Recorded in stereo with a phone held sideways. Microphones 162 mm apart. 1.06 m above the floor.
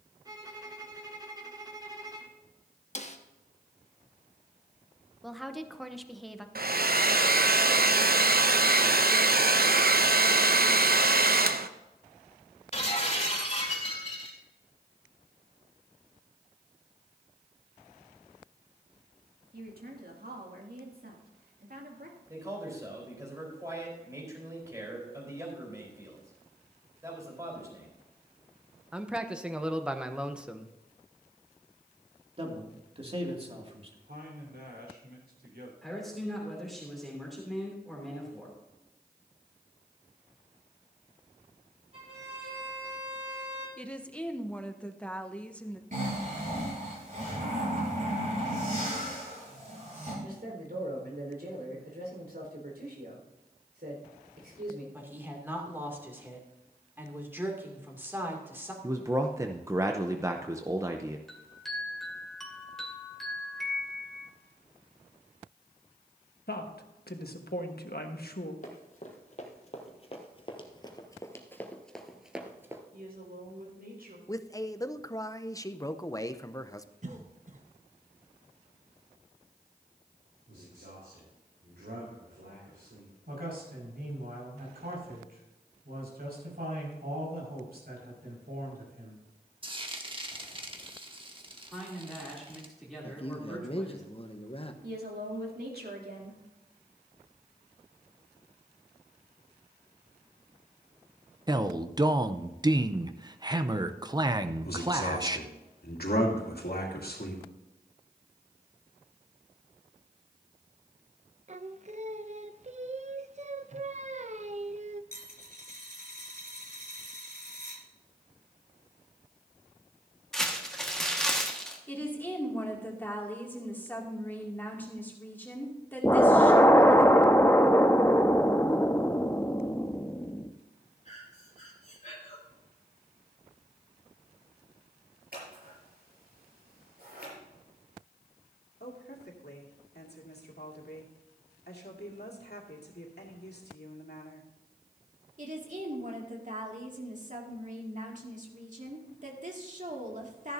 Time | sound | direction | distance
0.2 | a violin | 25° right (ahead or behind) | 1.2 m
3.0 | a snare drum | 45° left (ahead or behind) | 0.9 m
5.2 | a woman speaking | centre (ahead or behind) | 0.8 m
6.5 | a hair dryer | 65° right (ahead or behind) | 0.6 m
12.7 | breaking glass | 40° left (ahead or behind) | 4 m
19.5 | a woman speaking | 65° right (ahead or behind) | 2 m
22.3 | a man speaking | 20° right (ahead or behind) | 4 m
28.9 | a man speaking | 5° right (ahead or behind) | 0.8 m
32.4 | a man speaking | 35° right (ahead or behind) | 2.5 m
34.0 | a man speaking | 80° right | 4 m
35.8 | a man speaking | centre (ahead or behind) | 2.5 m
41.9 | a violin | 40° right (ahead or behind) | 5.5 m
43.8 | a woman speaking | 5° left (ahead or behind) | 0.9 m
45.9 | snoring | 50° right (ahead or behind) | 6.5 m
50.2 | a man speaking | 70° right (ahead or behind) | 4 m
54.9 | a woman speaking | 15° right (ahead or behind) | 2.5 m
58.8 | a man speaking | 20° right (ahead or behind) | 0.6 m
61.3 | a chime | centre (ahead or behind) | 2 m
66.5 | a woman speaking | 70° left (ahead or behind) | 1.3 m
68.6 | running footsteps | 50° left (ahead or behind) | 2.5 m
72.9 | a woman speaking | 75° right (ahead or behind) | 5.5 m
74.3 | a man speaking | 20° left (ahead or behind) | 0.5 m
77.0 | a cough | 50° right (ahead or behind) | 1.0 m
80.5 | a man speaking | 85° right | 4 m
83.3 | a man speaking | 70° right (ahead or behind) | 5.5 m
89.6 | frying | 30° right (ahead or behind) | 1.2 m
91.7 | a man speaking | centre (ahead or behind) | 3 m
93.0 | a man speaking | 35° left (ahead or behind) | 1.0 m
94.8 | a woman speaking | 70° right (ahead or behind) | 2.5 m
101.5 | a man speaking | 25° right (ahead or behind) | 0.5 m
104.6 | a man speaking | 70° left (ahead or behind) | 2.5 m
111.5 | singing | 45° right (ahead or behind) | 0.5 m
115.1 | a dropped coin | 55° right (ahead or behind) | 2.0 m
120.3 | crumpling | 5° left (ahead or behind) | 1.6 m
121.9 | a woman speaking | 10° left (ahead or behind) | 2.5 m
126.0 | an explosion | 15° left (ahead or behind) | 0.6 m
131.1 | breathing | 45° left (ahead or behind) | 2.5 m
135.3 | scissors | 70° right (ahead or behind) | 6.5 m
138.8 | a woman speaking | 85° left | 2 m
145.4 | a woman speaking | 50° right (ahead or behind) | 2 m